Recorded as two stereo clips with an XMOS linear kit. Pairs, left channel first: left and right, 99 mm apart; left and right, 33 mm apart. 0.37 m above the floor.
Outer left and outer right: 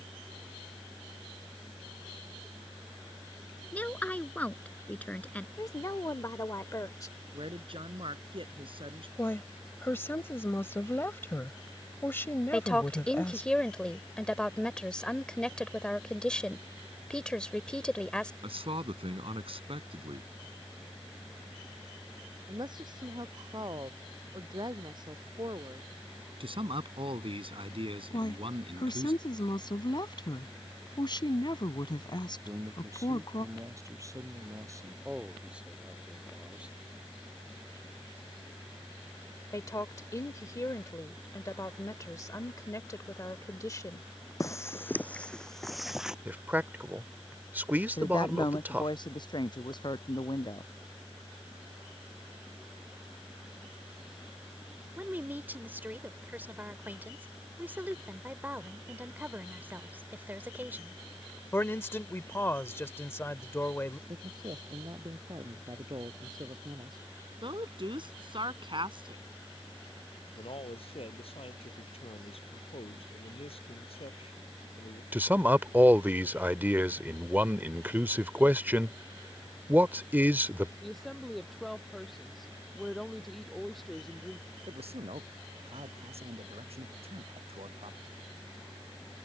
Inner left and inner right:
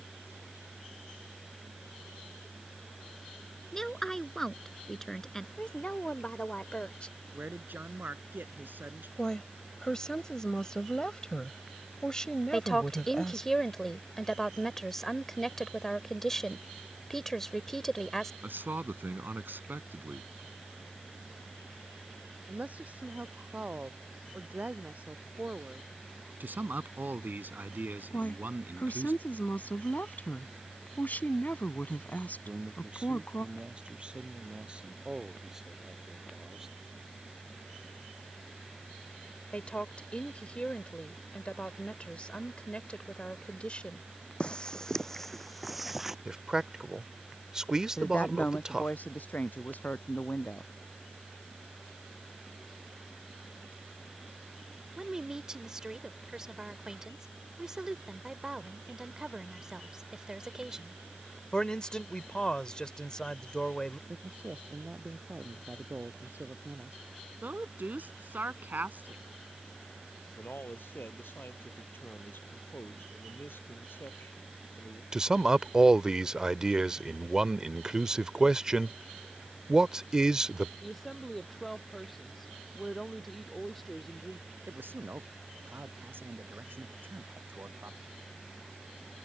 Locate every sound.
3.7 s a woman speaking: 15° left (ahead or behind)
5.6 s a woman speaking: 35° left (ahead or behind)
7.3 s a man speaking: 60° right (ahead or behind)
9.2 s a woman speaking: 20° left (ahead or behind)
12.5 s a woman speaking: 10° left (ahead or behind)
18.4 s a man speaking: 70° right (ahead or behind)
22.5 s a woman speaking: 45° right (ahead or behind)
26.4 s a man speaking: 65° right (ahead or behind)
28.1 s a woman speaking: 50° left (ahead or behind)
32.5 s a man speaking: 30° right (ahead or behind)
35.0 s a man speaking: 10° right (ahead or behind)
39.5 s a woman speaking: 35° left (ahead or behind)
44.4 s footsteps: 35° left (ahead or behind); by 46.1 s 5° right (ahead or behind)
46.2 s a man speaking: 20° right (ahead or behind)
48.0 s a woman speaking: 50° left (ahead or behind)
55.0 s a woman speaking: 20° right (ahead or behind)
61.5 s a man speaking: 25° left (ahead or behind)
64.1 s a man speaking: 45° right (ahead or behind)
67.4 s a woman speaking: 55° right (ahead or behind)
70.3 s a man speaking: 75° left (ahead or behind)
75.1 s a man speaking: 20° right (ahead or behind)
80.8 s a woman speaking: centre (ahead or behind)
84.7 s a man speaking: 85° right